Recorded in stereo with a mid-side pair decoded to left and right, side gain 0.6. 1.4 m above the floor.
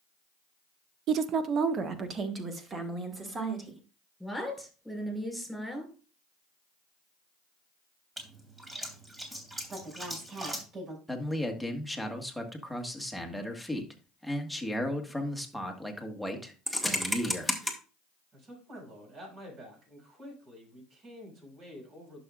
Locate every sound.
1.1 s a woman speaking: 60° right, 0.7 m; by 3.8 s 30° right, 3 m
4.2 s a woman speaking: straight ahead, 5.5 m
8.2 s a splash: 20° right, 3 m
9.7 s a woman speaking: 40° right, 6 m
11.1 s a man speaking: straight ahead, 1.8 m
16.7 s typing on a keyboard: straight ahead, 1.7 m
18.3 s a man speaking: 45° right, 7.5 m